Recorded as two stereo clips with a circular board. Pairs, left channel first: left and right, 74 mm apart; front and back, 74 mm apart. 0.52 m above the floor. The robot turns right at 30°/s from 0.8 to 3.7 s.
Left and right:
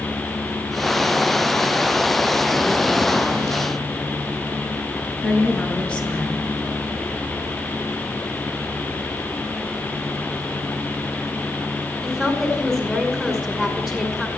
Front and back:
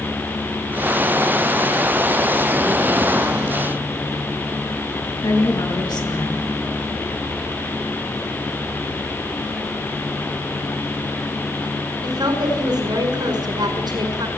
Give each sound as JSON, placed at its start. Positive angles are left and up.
{"t": 5.2, "sound": "a woman speaking", "azimuth_deg": 15, "distance_m": 6.5}
{"t": 12.0, "sound": "a woman speaking", "azimuth_deg": 175, "distance_m": 6.5}